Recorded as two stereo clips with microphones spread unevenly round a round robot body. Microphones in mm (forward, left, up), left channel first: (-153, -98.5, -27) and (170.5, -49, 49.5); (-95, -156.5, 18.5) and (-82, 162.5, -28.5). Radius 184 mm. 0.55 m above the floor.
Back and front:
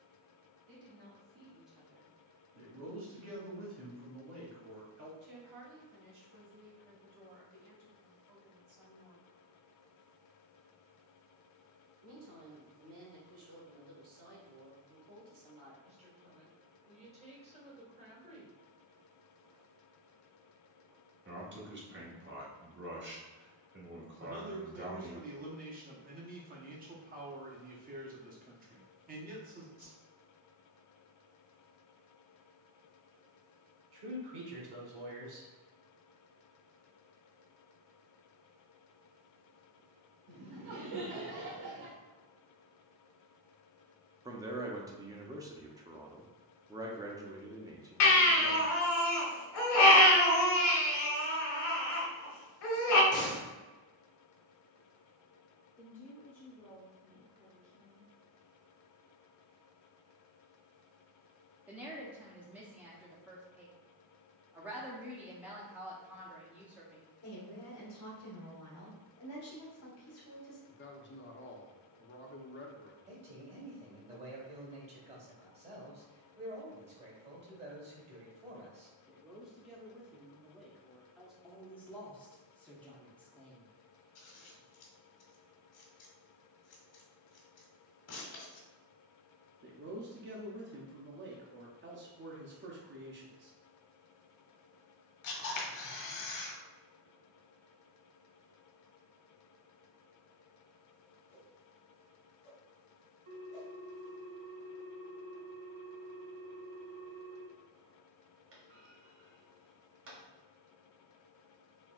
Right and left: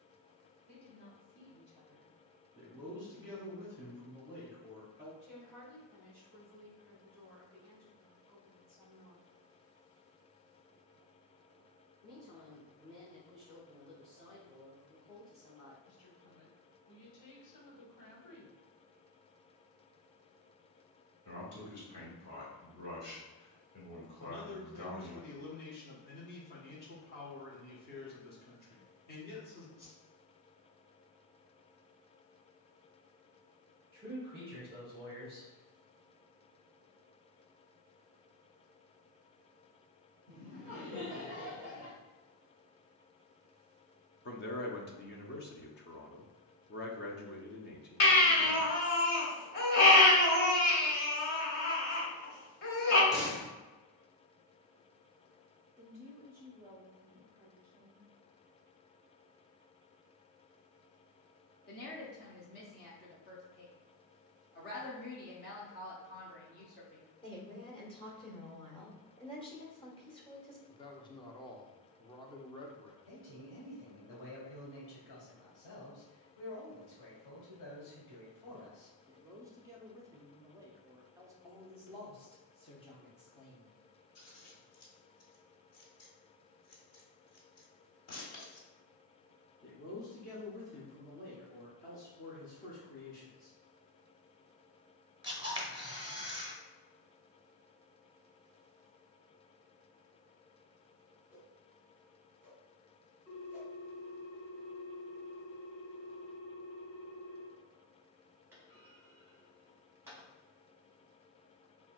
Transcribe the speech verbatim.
They did not see each other. They rose together with him from the lake, or else. She had hardly finished when Philippe heard the door of the anteroom open with some noise. Meantime, the man had pushed open a little side door and called to somebody. Mister Philippe, will you take some of the crabbery? Rob took his paint pot and brush and went clattering Another claim down is the... for the elimination of enemy financial power in the affairs of this country. And yet... True creatures, those lawyers. From there I went to the University of Toronto, where I graduated in eighteen ninety-one. Then do as you will with me, Harvey King. The narrative tone is missing after the first page. A rather moody and melancholic pondering usurping. Ava and talked to him a while, and then she had slept peacefully to sleep. But that was not all. Robin Redbreast. Hating anything in the way of ill-natured gossip ourselves, we are always grateful to those who do it for us. They rose together with him from the lake, or else all is lost, Sir John exclaimed. They rose together with him from the lake, or else were his first creations.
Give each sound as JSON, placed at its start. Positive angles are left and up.
{"t": 0.7, "sound": "a woman speaking", "azimuth_deg": -35, "distance_m": 1.6}
{"t": 2.5, "sound": "a man speaking", "azimuth_deg": 30, "distance_m": 1.2}
{"t": 5.2, "sound": "a woman speaking", "azimuth_deg": 0, "distance_m": 1.5}
{"t": 12.0, "sound": "a woman speaking", "azimuth_deg": -15, "distance_m": 1.8}
{"t": 15.8, "sound": "a woman speaking", "azimuth_deg": -65, "distance_m": 1.7}
{"t": 21.2, "sound": "a man speaking", "azimuth_deg": -50, "distance_m": 1.4}
{"t": 24.2, "sound": "a man speaking", "azimuth_deg": -50, "distance_m": 0.9}
{"t": 29.8, "sound": "a whoosh", "azimuth_deg": -35, "distance_m": 1.8}
{"t": 33.9, "sound": "a man speaking", "azimuth_deg": 10, "distance_m": 1.7}
{"t": 40.3, "sound": "laughter", "azimuth_deg": -10, "distance_m": 1.6}
{"t": 44.2, "sound": "a man speaking", "azimuth_deg": -85, "distance_m": 0.6}
{"t": 48.0, "sound": "a baby crying", "azimuth_deg": -140, "distance_m": 1.8}
{"t": 53.1, "sound": "a door slam", "azimuth_deg": 165, "distance_m": 0.9}
{"t": 55.8, "sound": "a woman speaking", "azimuth_deg": 140, "distance_m": 0.8}
{"t": 61.7, "sound": "a woman speaking", "azimuth_deg": -105, "distance_m": 0.8}
{"t": 67.2, "sound": "a woman speaking", "azimuth_deg": -170, "distance_m": 1.5}
{"t": 70.7, "sound": "a man speaking", "azimuth_deg": -170, "distance_m": 0.8}
{"t": 73.1, "sound": "a man speaking", "azimuth_deg": -50, "distance_m": 1.9}
{"t": 79.1, "sound": "a man speaking", "azimuth_deg": 125, "distance_m": 0.6}
{"t": 81.4, "sound": "a man speaking", "azimuth_deg": -150, "distance_m": 1.0}
{"t": 84.2, "sound": "scissors", "azimuth_deg": -135, "distance_m": 1.7}
{"t": 89.6, "sound": "a man speaking", "azimuth_deg": -40, "distance_m": 0.7}
{"t": 95.2, "sound": "a camera shutter", "azimuth_deg": 160, "distance_m": 1.5}
{"t": 101.3, "sound": "a whoosh", "azimuth_deg": 165, "distance_m": 1.6}
{"t": 103.3, "sound": "a ringtone", "azimuth_deg": 25, "distance_m": 0.9}
{"t": 108.5, "sound": "a clunk", "azimuth_deg": 30, "distance_m": 1.1}